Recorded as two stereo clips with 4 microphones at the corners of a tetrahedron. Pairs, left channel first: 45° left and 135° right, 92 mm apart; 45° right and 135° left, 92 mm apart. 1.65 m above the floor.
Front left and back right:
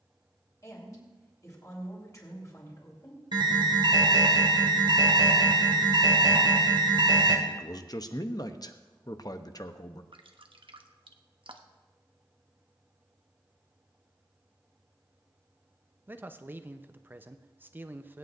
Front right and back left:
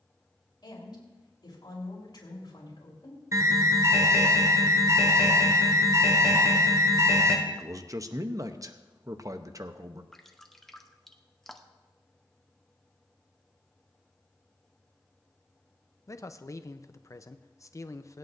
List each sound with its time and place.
0.6 s a woman speaking: 5° right, 4 m
3.3 s an alarm: 170° right, 1.4 m
7.5 s a man speaking: 85° left, 0.8 m
10.1 s dripping: 130° right, 0.8 m
16.1 s a man speaking: 80° right, 0.6 m